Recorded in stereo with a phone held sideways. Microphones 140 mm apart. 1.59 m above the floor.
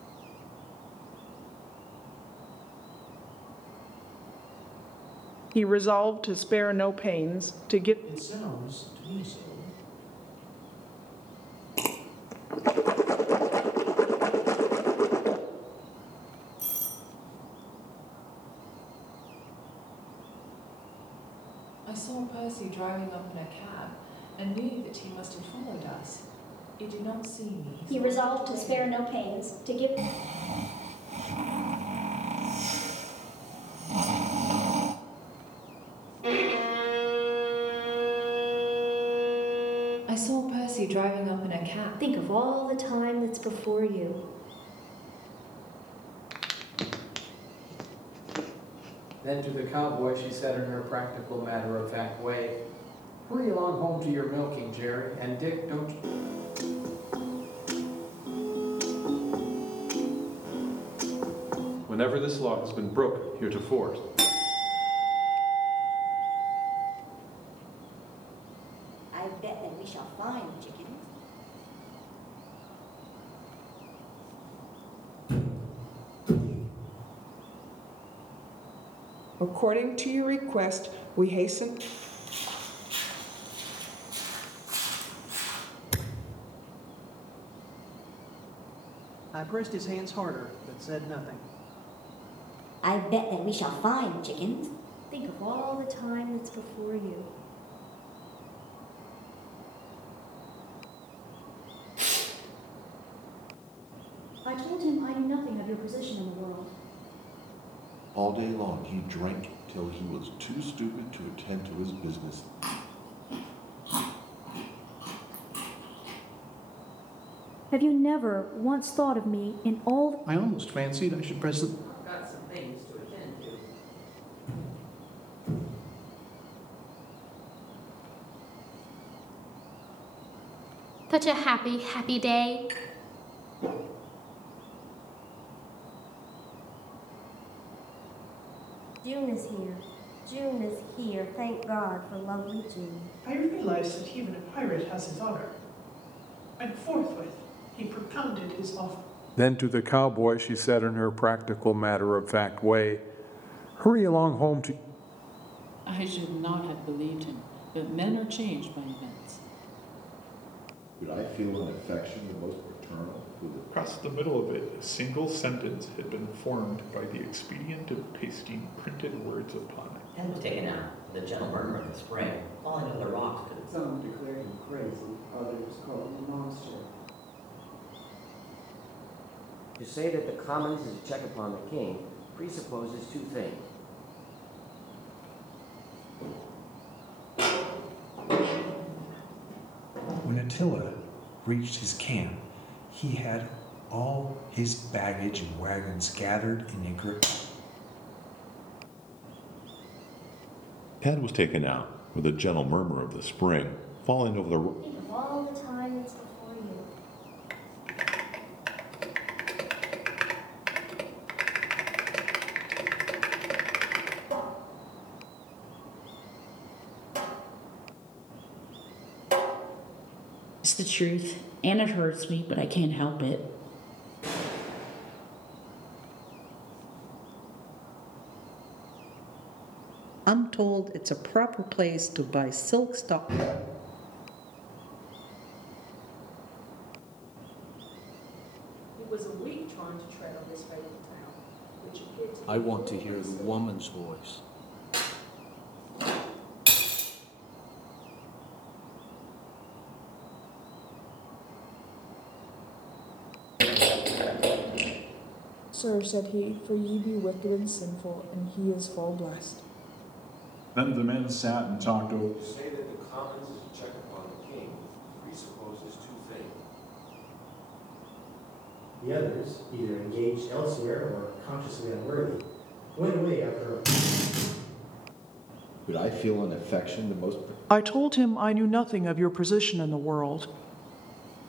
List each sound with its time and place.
5.5 s a woman speaking: 10° left (ahead or behind), 0.5 m
8.0 s a man speaking: 50° left (ahead or behind), 5 m
11.8 s a whoosh: 20° left (ahead or behind), 1.0 m
16.6 s a doorbell: 55° left (ahead or behind), 2.5 m
21.9 s a woman speaking: 40° left (ahead or behind), 4 m
27.9 s a woman speaking: 45° left (ahead or behind), 4 m
30.0 s snoring: 55° right (ahead or behind), 0.7 m
36.2 s a violin: 50° right (ahead or behind), 2.5 m
40.1 s a woman speaking: 75° right (ahead or behind), 2.5 m
42.0 s a woman speaking: 70° right (ahead or behind), 2.5 m
46.3 s a crack: centre (ahead or behind), 1.4 m
49.2 s a man speaking: 25° right (ahead or behind), 4.5 m
56.0 s a piano: 15° right (ahead or behind), 1.8 m
61.9 s a man speaking: 5° right (ahead or behind), 2.5 m
64.2 s a bell: centre (ahead or behind), 6 m
69.1 s a woman speaking: 55° right (ahead or behind), 3.5 m
75.3 s a thud: 30° left (ahead or behind), 5 m
79.4 s a woman speaking: 55° right (ahead or behind), 1.3 m
81.8 s footsteps: 50° right (ahead or behind), 2.5 m; by 85.7 s 15° right (ahead or behind), 3.5 m
85.9 s a thud: 45° left (ahead or behind), 1.8 m
89.3 s a man speaking: centre (ahead or behind), 1.6 m
92.8 s a woman speaking: 45° left (ahead or behind), 2.5 m
95.1 s a woman speaking: 75° right (ahead or behind), 2.5 m
102.0 s tearing paper: 60° right (ahead or behind), 2.5 m
104.5 s a woman speaking: 85° right, 1.9 m
108.1 s a man speaking: 50° right (ahead or behind), 2 m
112.6 s chewing: 20° left (ahead or behind), 6.5 m
117.7 s a woman speaking: 10° left (ahead or behind), 0.6 m
120.3 s a man speaking: 5° right (ahead or behind), 1.6 m
121.8 s a woman speaking: 15° left (ahead or behind), 6.5 m
124.5 s a thud: 20° left (ahead or behind), 3.5 m
131.1 s a woman speaking: centre (ahead or behind), 1.5 m
132.7 s tapping: 50° right (ahead or behind), 6 m
139.0 s a woman speaking: 15° left (ahead or behind), 2 m
143.2 s a woman speaking: 5° left (ahead or behind), 9.5 m
149.4 s a man speaking: 20° left (ahead or behind), 0.5 m
155.9 s a woman speaking: 55° right (ahead or behind), 1.9 m
161.0 s a man speaking: 70° right (ahead or behind), 2.5 m
163.7 s a man speaking: 65° left (ahead or behind), 1.8 m
170.1 s a man speaking: 60° right (ahead or behind), 6.5 m
173.7 s a woman speaking: 90° right, 3 m
179.8 s a man speaking: 20° left (ahead or behind), 1.5 m
186.2 s footsteps: 40° left (ahead or behind), 7 m; by 191.0 s 15° left (ahead or behind), 3 m
190.2 s a man speaking: 45° left (ahead or behind), 1.7 m
197.2 s a clap: 70° right (ahead or behind), 2 m
201.0 s a man speaking: 65° left (ahead or behind), 0.8 m
204.8 s a woman speaking: 35° left (ahead or behind), 9.5 m
207.5 s typing on a keyboard: 5° right (ahead or behind), 1.3 m
214.3 s a cupboard door: 70° right (ahead or behind), 3.5 m
220.6 s a woman speaking: 60° left (ahead or behind), 1.0 m
224.2 s a gunshot: 15° left (ahead or behind), 6 m
230.3 s a woman speaking: 80° right, 0.7 m
233.3 s a door slam: 5° right (ahead or behind), 7 m
239.0 s a man speaking: 35° left (ahead or behind), 4.5 m
242.5 s a man speaking: 45° left (ahead or behind), 1.1 m
244.9 s a crack: 35° right (ahead or behind), 4.5 m
246.7 s breaking glass: 40° right (ahead or behind), 2.5 m
253.6 s chewing: 90° right, 3.5 m
255.7 s a woman speaking: 35° left (ahead or behind), 1.1 m
260.8 s a man speaking: 25° right (ahead or behind), 2.5 m
262.4 s a man speaking: 30° left (ahead or behind), 10 m
269.0 s a man speaking: 15° right (ahead or behind), 5 m
273.9 s a drill: centre (ahead or behind), 5.5 m
275.9 s a man speaking: 50° left (ahead or behind), 1.6 m
277.7 s a woman speaking: 5° left (ahead or behind), 0.6 m